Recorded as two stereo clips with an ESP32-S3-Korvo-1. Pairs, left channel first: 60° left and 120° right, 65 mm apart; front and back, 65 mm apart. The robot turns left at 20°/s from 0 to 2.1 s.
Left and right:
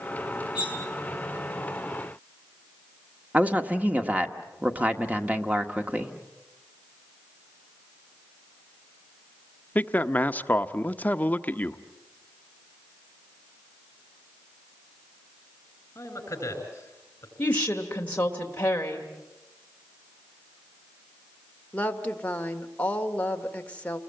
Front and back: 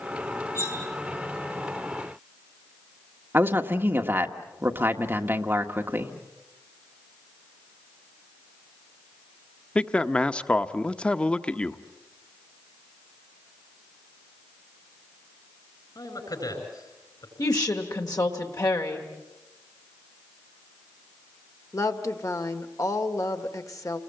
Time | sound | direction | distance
0.6 | cutlery clinking | 45° right | 4 m
3.3 | a man speaking | 170° right | 1.3 m
9.8 | a man speaking | 50° left | 0.7 m
15.9 | a man speaking | 10° left | 6.5 m
17.4 | a woman speaking | straight ahead | 1.9 m
21.7 | a woman speaking | straight ahead | 1.8 m